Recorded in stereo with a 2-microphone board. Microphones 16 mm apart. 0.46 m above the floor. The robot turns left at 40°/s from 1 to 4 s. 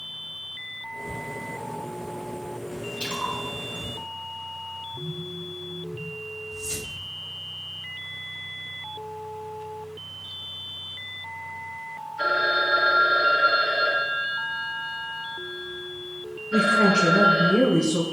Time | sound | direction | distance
3.0 | a splash | 75° right (ahead or behind) | 5.5 m
4.9 | a phone buzzing | 30° left (ahead or behind) | 1.3 m
6.5 | a whoosh | 30° left (ahead or behind) | 0.7 m
12.2 | a phone ringing | 85° right | 5 m
16.5 | a woman speaking | 60° right (ahead or behind) | 1.9 m